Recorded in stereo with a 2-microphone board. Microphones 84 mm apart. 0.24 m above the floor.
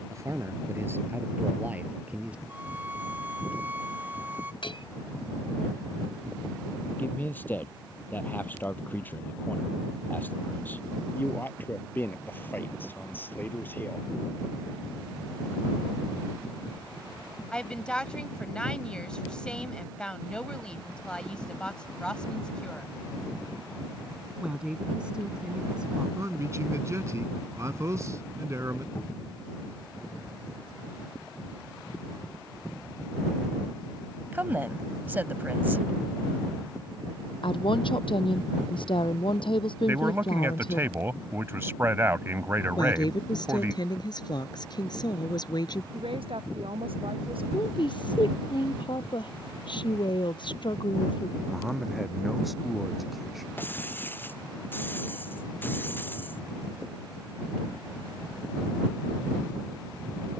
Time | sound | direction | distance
0.1 | a man speaking | 35° right (ahead or behind) | ?
2.5 | a violin | 20° right (ahead or behind) | ?
4.6 | a bell | 65° left (ahead or behind) | ?
7.0 | a man speaking | 20° left (ahead or behind) | ?
11.2 | a man speaking | 25° left (ahead or behind) | ?
17.5 | a woman speaking | 10° left (ahead or behind) | ?
24.4 | a woman speaking | 10° right (ahead or behind) | ?
26.2 | a man speaking | 35° right (ahead or behind) | ?
28.9 | a cupboard door | 30° left (ahead or behind) | ?
34.3 | a woman speaking | 20° right (ahead or behind) | ?
37.4 | a woman speaking | 70° left (ahead or behind) | ?
39.9 | a man speaking | 25° right (ahead or behind) | ?
42.7 | a woman speaking | 50° left (ahead or behind) | ?
45.9 | a woman speaking | 85° right | ?
47.5 | a woman speaking | 60° left (ahead or behind) | ?
51.5 | a man speaking | centre (ahead or behind) | ?
53.6 | breaking glass | 20° left (ahead or behind) | ?